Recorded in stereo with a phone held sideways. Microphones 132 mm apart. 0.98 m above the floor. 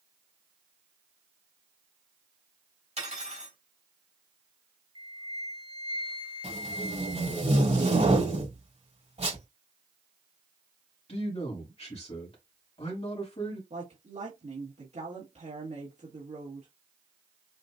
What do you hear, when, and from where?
3.0 s cutlery clinking: 50° right (ahead or behind), 3 m
5.0 s a flute: 45° right (ahead or behind), 3 m
6.4 s tape being pulled: 50° right (ahead or behind), 3.5 m
11.1 s a man speaking: 45° left (ahead or behind), 2 m
13.7 s a woman speaking: 55° right (ahead or behind), 2 m